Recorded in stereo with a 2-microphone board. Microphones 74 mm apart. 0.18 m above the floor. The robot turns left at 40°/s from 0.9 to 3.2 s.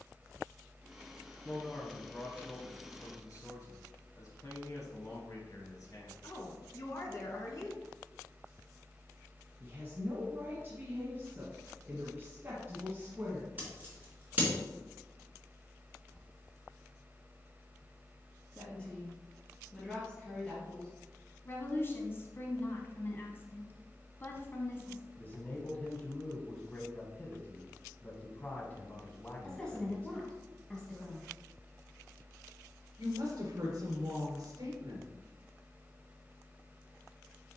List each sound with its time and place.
1.4 s a man speaking: 170° right, 2.5 m; by 6.1 s 120° left, 2.5 m
6.2 s a woman speaking: 50° left (ahead or behind), 1.6 m
9.6 s a woman speaking: 30° right (ahead or behind), 1.4 m
13.6 s scissors: 25° right (ahead or behind), 2.5 m
18.5 s a woman speaking: 10° left (ahead or behind), 2.5 m
21.4 s a woman speaking: 30° left (ahead or behind), 1.1 m
25.2 s a man speaking: 25° left (ahead or behind), 1.1 m
29.4 s a woman speaking: 10° left (ahead or behind), 1.3 m
33.0 s a woman speaking: 55° right (ahead or behind), 2.5 m